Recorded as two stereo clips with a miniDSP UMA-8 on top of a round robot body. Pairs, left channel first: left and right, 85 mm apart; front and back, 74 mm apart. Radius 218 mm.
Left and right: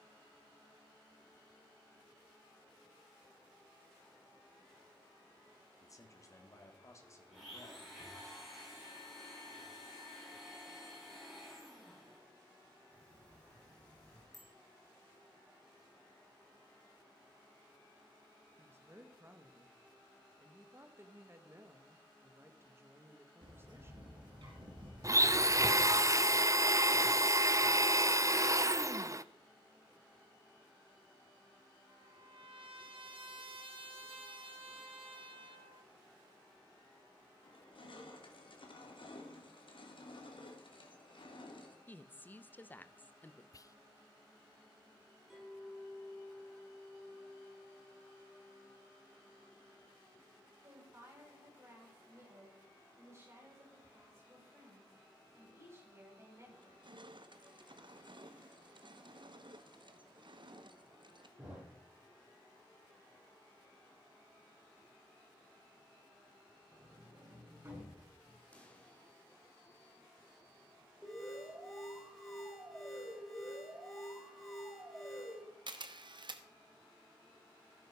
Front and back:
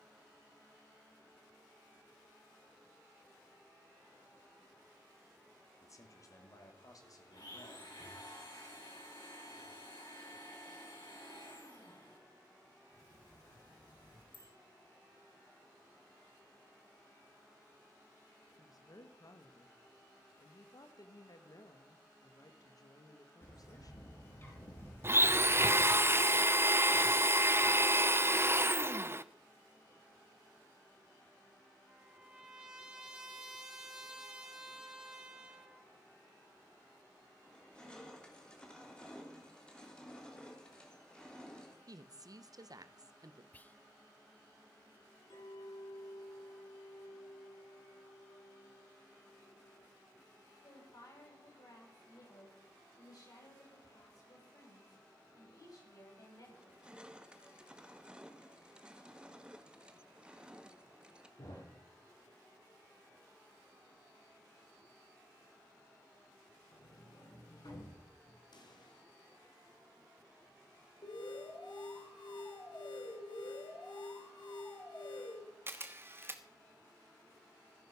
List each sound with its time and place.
5.8 s a man speaking: 40° left, 2.5 m; by 7.9 s 30° left, 3.5 m
7.3 s a blender: straight ahead, 8 m
12.9 s a sliding door: 15° left, 7.5 m
14.3 s a bicycle bell: 5° left, 4 m
18.6 s a woman speaking: 30° right, 1.6 m
23.4 s a bird: 55° right, 5 m
25.0 s a blender: 130° right, 0.8 m
31.9 s a trumpet: 100° right, 3.5 m
37.4 s crushing: 75° left, 3 m
41.9 s a woman speaking: 155° left, 1.1 m
43.5 s whispering: 60° left, 0.5 m
45.3 s a clink: 5° right, 7 m
50.6 s a woman speaking: 30° right, 8 m
56.5 s crushing: 105° right, 1.3 m
61.4 s a thud: 15° right, 9 m
66.7 s a sliding door: 25° right, 7 m
68.5 s a pop: 15° left, 3 m
71.0 s an alarm: straight ahead, 4.5 m
75.7 s a camera shutter: 120° right, 1.3 m